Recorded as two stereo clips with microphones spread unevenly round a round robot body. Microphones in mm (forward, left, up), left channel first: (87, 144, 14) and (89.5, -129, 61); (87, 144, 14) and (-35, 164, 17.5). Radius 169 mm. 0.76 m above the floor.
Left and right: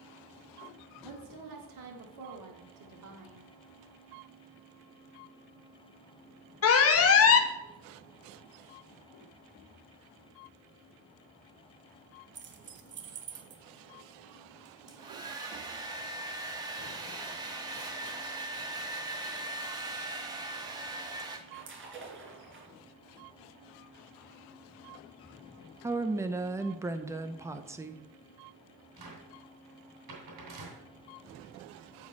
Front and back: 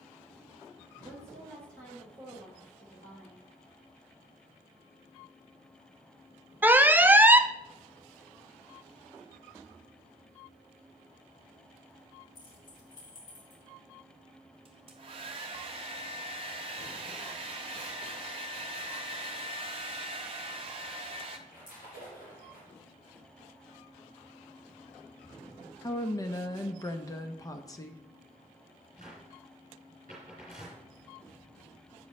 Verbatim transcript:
One still has time before one to divine. How are Minna and Brenda and Potsy?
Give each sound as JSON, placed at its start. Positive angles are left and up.
{"t": 1.0, "sound": "a woman speaking", "azimuth_deg": -100, "distance_m": 1.9}
{"t": 6.6, "sound": "an alarm", "azimuth_deg": 95, "distance_m": 0.7}
{"t": 12.3, "sound": "keys jangling", "azimuth_deg": -35, "distance_m": 1.0}
{"t": 14.7, "sound": "a hair dryer", "azimuth_deg": -170, "distance_m": 0.6}
{"t": 21.5, "sound": "a splash", "azimuth_deg": -40, "distance_m": 3.0}
{"t": 25.8, "sound": "a woman speaking", "azimuth_deg": 0, "distance_m": 0.7}
{"t": 29.0, "sound": "a cupboard door", "azimuth_deg": -115, "distance_m": 2.5}